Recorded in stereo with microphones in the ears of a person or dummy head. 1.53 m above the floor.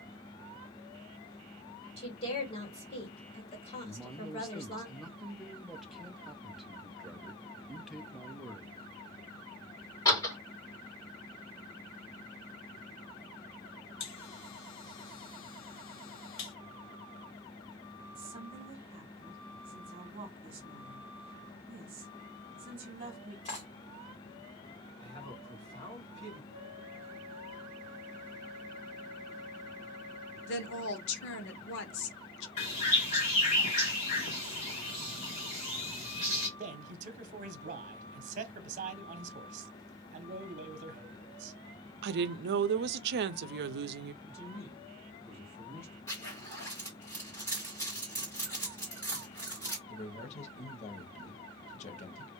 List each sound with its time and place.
2.0 s a woman speaking: 35° left (ahead or behind), 1.8 m
3.9 s a man speaking: centre (ahead or behind), 0.6 m
10.1 s a door slam: 20° left (ahead or behind), 2.0 m
14.0 s a buzzer: 65° left (ahead or behind), 0.8 m
18.1 s a woman speaking: 25° right (ahead or behind), 1.7 m
23.4 s cutlery clinking: 35° left (ahead or behind), 1.8 m
25.0 s a man speaking: 35° left (ahead or behind), 2 m
26.5 s a flute: centre (ahead or behind), 2 m
30.5 s a woman speaking: 65° left (ahead or behind), 1.1 m
32.6 s a bird: 40° left (ahead or behind), 1.7 m
36.6 s a man speaking: 45° right (ahead or behind), 0.9 m
42.0 s a woman speaking: 60° right (ahead or behind), 0.6 m
44.2 s a man speaking: 45° left (ahead or behind), 1.9 m
46.1 s a zipper: 15° left (ahead or behind), 2 m
49.9 s a man speaking: 40° left (ahead or behind), 1.0 m